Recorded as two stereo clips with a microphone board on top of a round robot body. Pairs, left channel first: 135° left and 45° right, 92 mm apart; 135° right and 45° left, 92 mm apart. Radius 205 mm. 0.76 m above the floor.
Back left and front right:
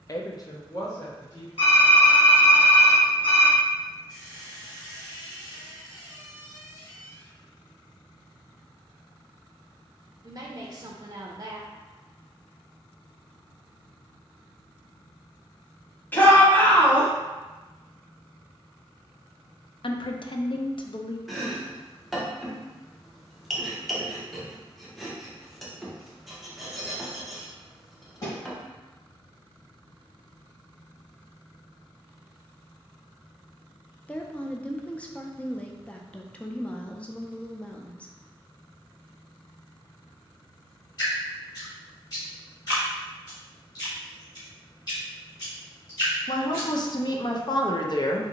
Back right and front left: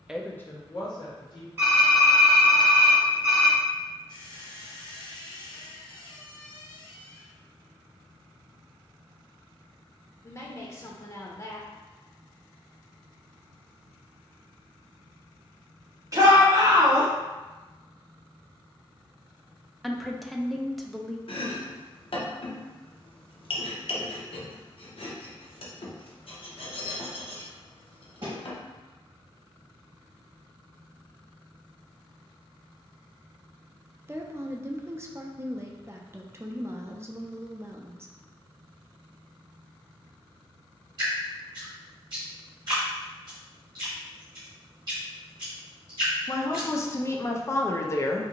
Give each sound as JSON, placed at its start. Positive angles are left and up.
{"t": 0.1, "sound": "a woman speaking", "azimuth_deg": 120, "distance_m": 0.6}
{"t": 1.6, "sound": "typing on a keyboard", "azimuth_deg": 110, "distance_m": 0.8}
{"t": 4.1, "sound": "a squeak", "azimuth_deg": -175, "distance_m": 1.0}
{"t": 10.2, "sound": "a woman speaking", "azimuth_deg": -85, "distance_m": 0.6}
{"t": 16.1, "sound": "a shout", "azimuth_deg": 75, "distance_m": 1.3}
{"t": 19.8, "sound": "a woman speaking", "azimuth_deg": 135, "distance_m": 0.5}
{"t": 21.3, "sound": "chopping", "azimuth_deg": -135, "distance_m": 0.7}
{"t": 28.2, "sound": "a thud", "azimuth_deg": 85, "distance_m": 1.0}
{"t": 34.1, "sound": "a woman speaking", "azimuth_deg": 75, "distance_m": 0.6}
{"t": 41.0, "sound": "dripping", "azimuth_deg": 90, "distance_m": 1.0}
{"t": 46.3, "sound": "a woman speaking", "azimuth_deg": 170, "distance_m": 0.6}